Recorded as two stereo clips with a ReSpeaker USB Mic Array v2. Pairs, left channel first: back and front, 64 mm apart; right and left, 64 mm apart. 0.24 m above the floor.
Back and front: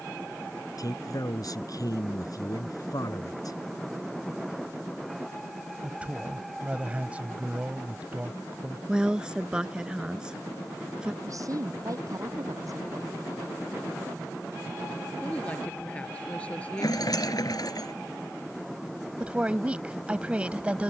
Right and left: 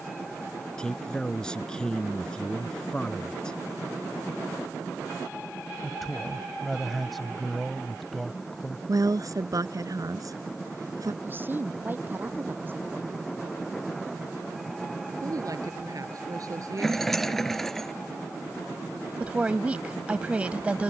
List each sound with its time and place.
0.8 s a man speaking: 165° right
5.8 s a man speaking: 5° right
8.9 s a woman speaking: 75° left
11.2 s a woman speaking: 35° left
15.2 s a woman speaking: 110° left
16.8 s a rattle: 175° right
19.2 s a woman speaking: 45° left